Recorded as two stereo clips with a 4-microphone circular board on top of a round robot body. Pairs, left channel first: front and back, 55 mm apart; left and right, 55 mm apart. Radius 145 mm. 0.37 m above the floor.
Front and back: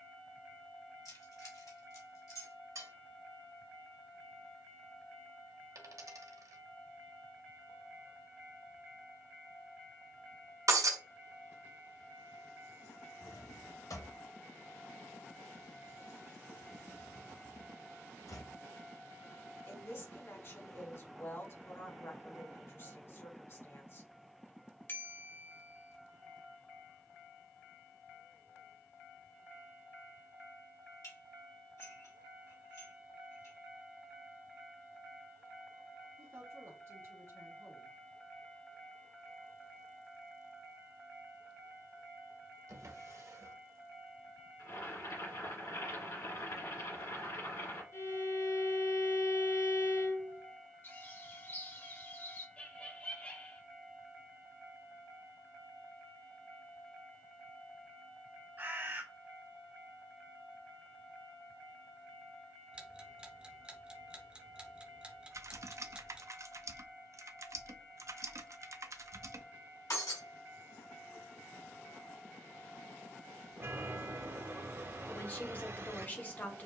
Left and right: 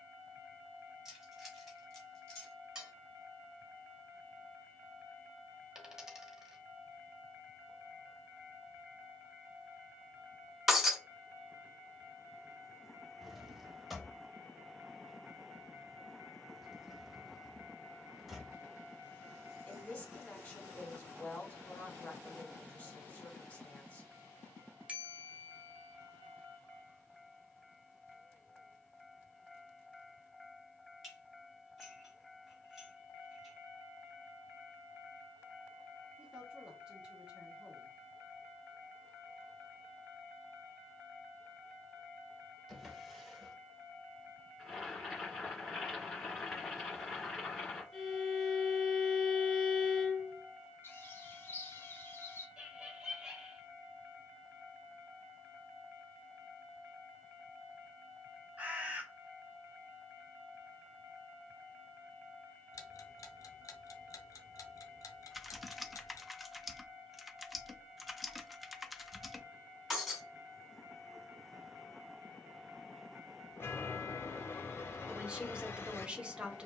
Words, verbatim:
In this connection, it is well to put on record an interesting circumstance. He felt reluctant to return home. When she was at the door, she stopped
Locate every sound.
1.1 s keys jangling: 10° right, 2 m; by 2.5 s 20° left, 2 m
2.8 s cutlery clinking: 170° right, 1.4 m
5.8 s a dropped coin: 170° right, 0.9 m
10.7 s breaking glass: 175° right, 1.2 m
13.2 s a drawer: 5° right, 0.9 m
19.7 s a woman speaking: 25° left, 2.5 m
24.9 s a bell: 30° right, 1.3 m
31.0 s dishes clattering: straight ahead, 3 m
36.2 s a woman speaking: 165° right, 1.7 m
42.7 s a drawer: 175° right, 1.6 m
44.6 s boiling: straight ahead, 3 m
47.9 s a violin: straight ahead, 3.5 m
50.8 s a bird: 45° left, 1.1 m
52.6 s laughter: 35° right, 1.4 m
58.6 s a bird: 145° right, 1.9 m
62.7 s ticking: 105° left, 0.6 m
65.3 s typing on a keyboard: straight behind, 0.6 m
69.9 s breaking glass: straight ahead, 2.5 m
73.6 s a chime: 135° left, 0.6 m
75.1 s a woman speaking: 30° right, 1.7 m